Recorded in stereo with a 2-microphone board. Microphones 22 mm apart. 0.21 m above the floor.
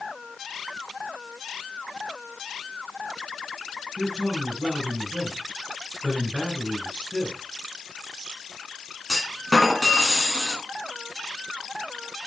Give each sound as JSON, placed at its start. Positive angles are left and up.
{"t": 4.0, "sound": "a man speaking", "side_deg": 35, "distance_m": 2.5}
{"t": 9.1, "sound": "a clunk", "side_deg": 5, "distance_m": 1.5}